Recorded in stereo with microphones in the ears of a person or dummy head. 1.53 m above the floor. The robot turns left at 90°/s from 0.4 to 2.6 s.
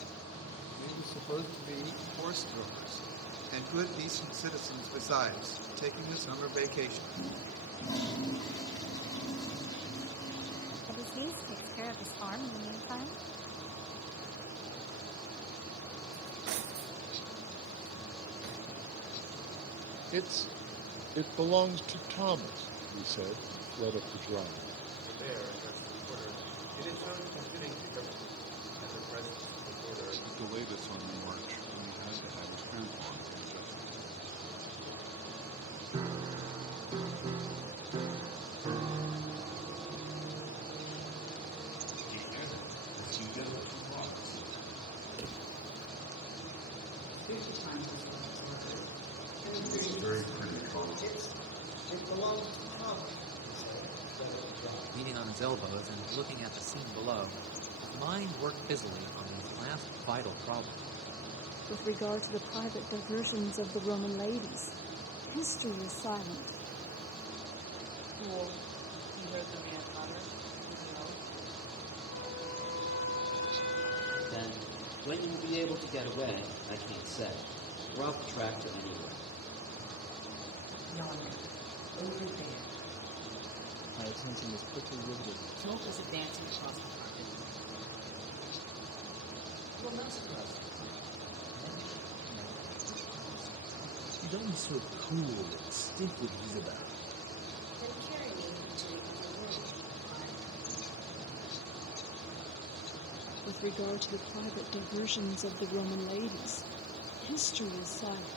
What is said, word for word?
We were supposed to be horse drovers and good, decent citizens besides, taking a summer vacation. The disease takes care of his farm in the meantime. It's, it belongs to Thomas, he said, let up the drum. The bear addressed the reporter. It is unconfiding to government and the presence of the reporter. He delayed us on the march, and we had to have his grandfather leaning on his elbows and looking at the scene below, his mind worked busily on these last vital problems. With regard to the private diversions of the Roman ladies, history is silent. Cool. You heard the man utter, you know. Then, when you'll be able to get away, I can't say. We're off the tractor anyway. Yonder. Over there. My attention is quickly riveted. Smoke was advancing across the carpet. Well, not surprised. You don't be so cool and stiff with Isabel. Then carry me to the room. With regard to the private diversions of the Roman ladies, history is silent.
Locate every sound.
0.8 s a man speaking: 75° left, 2.0 m; by 7.0 s 90° right, 2.0 m
7.1 s a toilet flushing: 20° left (ahead or behind), 5.5 m
10.9 s a woman speaking: 10° left (ahead or behind), 0.7 m
16.1 s cutlery clinking: 45° right (ahead or behind), 0.9 m
20.1 s a man speaking: 35° right (ahead or behind), 0.7 m
25.0 s a man speaking: 15° right (ahead or behind), 5.5 m
30.2 s a man speaking: 30° right (ahead or behind), 0.8 m
35.9 s a piano: 25° right (ahead or behind), 0.9 m
42.1 s a man speaking: 40° left (ahead or behind), 7.5 m
45.2 s a drawer: 5° right (ahead or behind), 0.9 m
47.0 s a woman speaking: 60° left (ahead or behind), 5.5 m
49.6 s a man speaking: 60° left (ahead or behind), 8.5 m
51.0 s a man speaking: 60° left (ahead or behind), 6 m
54.9 s a man speaking: 50° right (ahead or behind), 1.4 m
61.7 s a woman speaking: 15° left (ahead or behind), 0.7 m
68.2 s a woman speaking: 25° right (ahead or behind), 2 m
72.1 s a flute: 60° left (ahead or behind), 4 m
74.3 s a man speaking: 40° left (ahead or behind), 4 m
80.7 s a woman speaking: 15° left (ahead or behind), 7 m
84.0 s a man speaking: 15° left (ahead or behind), 0.7 m
85.6 s a man speaking: 60° right (ahead or behind), 1.9 m
89.7 s a man speaking: 20° right (ahead or behind), 8.5 m
94.2 s a man speaking: 40° right (ahead or behind), 1.2 m
97.8 s a woman speaking: 50° right (ahead or behind), 5.5 m
103.5 s a woman speaking: 35° left (ahead or behind), 0.7 m